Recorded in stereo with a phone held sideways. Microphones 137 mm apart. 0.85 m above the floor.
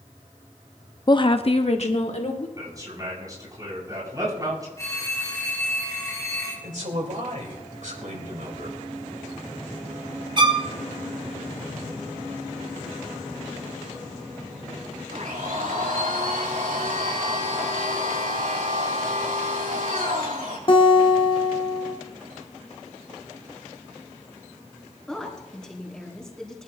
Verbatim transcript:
We'll have the original in a week. Then Sir Magnus declared that left mount. And so have I, exclaimed another.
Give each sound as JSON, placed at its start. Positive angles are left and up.
{"t": 1.1, "sound": "a woman speaking", "side_deg": 30, "distance_m": 0.7}
{"t": 2.6, "sound": "a man speaking", "side_deg": -25, "distance_m": 6.0}
{"t": 4.8, "sound": "a phone ringing", "side_deg": 25, "distance_m": 5.0}
{"t": 6.6, "sound": "a man speaking", "side_deg": -65, "distance_m": 4.0}
{"t": 10.4, "sound": "a violin", "side_deg": -35, "distance_m": 0.9}
{"t": 15.1, "sound": "a blender", "side_deg": -80, "distance_m": 7.0}
{"t": 20.7, "sound": "a guitar", "side_deg": 40, "distance_m": 1.4}
{"t": 25.1, "sound": "a woman speaking", "side_deg": 5, "distance_m": 4.5}